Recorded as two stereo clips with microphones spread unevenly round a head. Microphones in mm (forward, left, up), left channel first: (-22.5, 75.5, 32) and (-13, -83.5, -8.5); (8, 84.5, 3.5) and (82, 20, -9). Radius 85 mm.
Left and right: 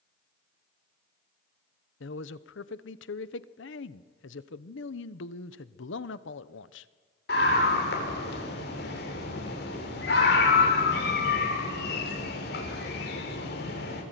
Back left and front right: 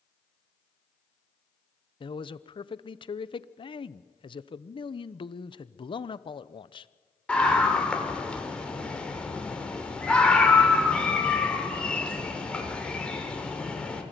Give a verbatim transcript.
It was a perfectly terrific bang, as if a million balloons had blown up all at once.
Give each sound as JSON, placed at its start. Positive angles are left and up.
{"t": 2.0, "sound": "a man speaking", "azimuth_deg": 105, "distance_m": 1.1}
{"t": 7.3, "sound": "a scream", "azimuth_deg": 60, "distance_m": 7.0}